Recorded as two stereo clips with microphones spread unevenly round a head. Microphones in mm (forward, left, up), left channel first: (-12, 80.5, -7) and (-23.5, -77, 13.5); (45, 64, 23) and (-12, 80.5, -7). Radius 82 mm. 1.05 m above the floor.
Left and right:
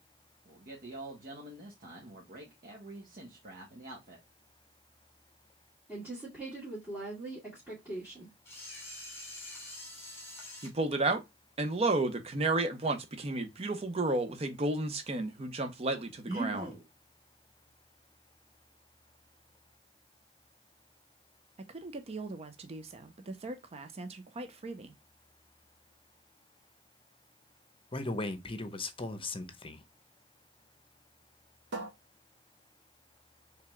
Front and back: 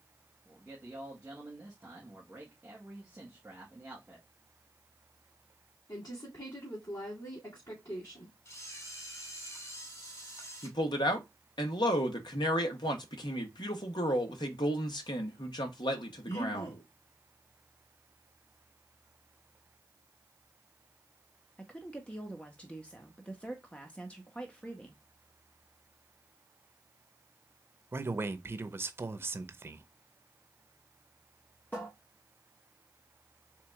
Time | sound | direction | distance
0.5 | a man speaking | 130° right | 1.3 m
5.9 | a woman speaking | 15° right | 2 m
8.4 | a camera shutter | 10° left | 2.5 m
10.6 | a man speaking | 40° right | 0.8 m
16.3 | a man speaking | 25° right | 1.5 m
21.6 | a woman speaking | 120° right | 0.7 m
27.9 | a man speaking | 140° left | 0.8 m
31.7 | a cupboard door | 100° right | 1.1 m